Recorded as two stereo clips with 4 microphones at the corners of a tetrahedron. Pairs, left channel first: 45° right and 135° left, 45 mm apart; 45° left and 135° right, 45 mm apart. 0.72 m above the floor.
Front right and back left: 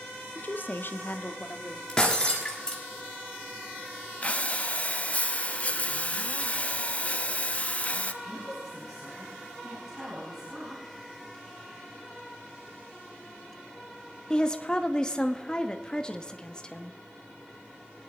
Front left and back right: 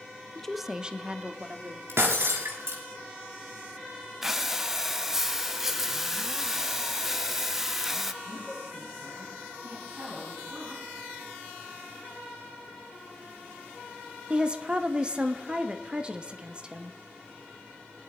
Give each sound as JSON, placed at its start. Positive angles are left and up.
{"t": 0.3, "sound": "a woman speaking", "azimuth_deg": -20, "distance_m": 0.5}
{"t": 1.9, "sound": "breaking glass", "azimuth_deg": -120, "distance_m": 3.0}
{"t": 4.2, "sound": "breathing", "azimuth_deg": -60, "distance_m": 0.6}
{"t": 8.2, "sound": "a woman speaking", "azimuth_deg": -145, "distance_m": 8.0}
{"t": 14.3, "sound": "a woman speaking", "azimuth_deg": -95, "distance_m": 0.9}